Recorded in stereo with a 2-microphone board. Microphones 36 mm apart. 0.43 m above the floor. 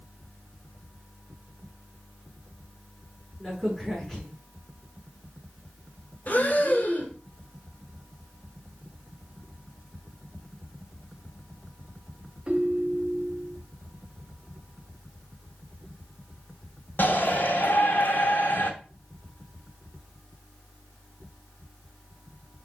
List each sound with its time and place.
3.4 s a crack: 5° left (ahead or behind), 3.5 m
6.3 s breathing: 45° left (ahead or behind), 1.5 m
12.5 s a ringtone: 25° right (ahead or behind), 1.4 m
17.0 s a shout: 65° left (ahead or behind), 2 m